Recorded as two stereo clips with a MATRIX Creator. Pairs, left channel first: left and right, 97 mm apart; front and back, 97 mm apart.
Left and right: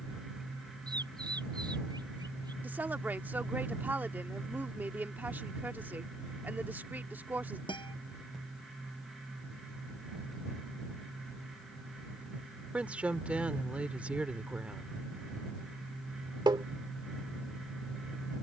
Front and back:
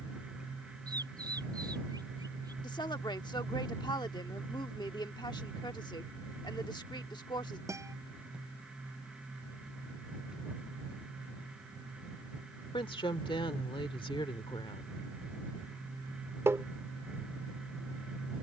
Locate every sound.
0.9 s a bird: 135° right
2.6 s a woman speaking: 20° right
7.7 s a guitar: 125° left
12.7 s a woman speaking: 15° right
16.5 s tapping: 120° right